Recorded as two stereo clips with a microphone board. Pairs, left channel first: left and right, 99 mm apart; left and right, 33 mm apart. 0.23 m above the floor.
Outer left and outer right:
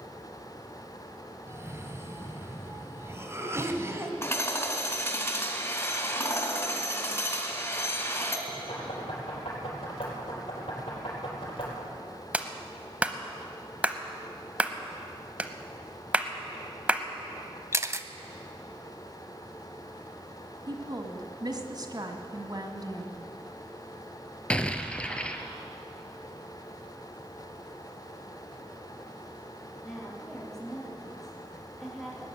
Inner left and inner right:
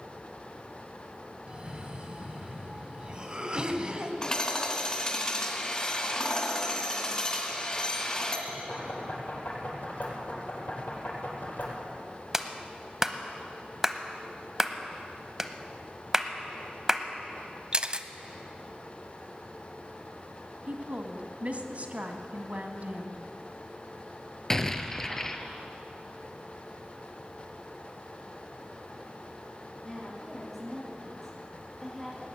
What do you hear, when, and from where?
1.5 s a cough: 25° right (ahead or behind), 1.7 m
4.2 s hammering: 30° left (ahead or behind), 2.0 m
8.5 s knocking: 70° left (ahead or behind), 5 m
12.3 s a clap: 15° right (ahead or behind), 0.8 m
17.7 s a camera shutter: 30° right (ahead or behind), 0.5 m
20.7 s a woman speaking: 45° right (ahead or behind), 1.7 m
24.5 s an explosion: 10° left (ahead or behind), 0.9 m
29.8 s a woman speaking: centre (ahead or behind), 4.5 m